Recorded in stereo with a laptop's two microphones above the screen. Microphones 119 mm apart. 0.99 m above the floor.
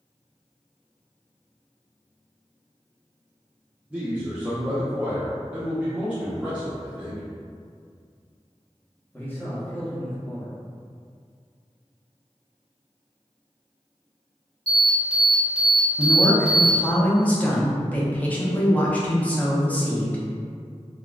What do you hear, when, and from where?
3.9 s a man speaking: 10° right (ahead or behind), 0.8 m
9.1 s a man speaking: 15° left (ahead or behind), 1.1 m
14.7 s an alarm: 10° left (ahead or behind), 1.7 m
16.0 s a woman speaking: 15° left (ahead or behind), 0.6 m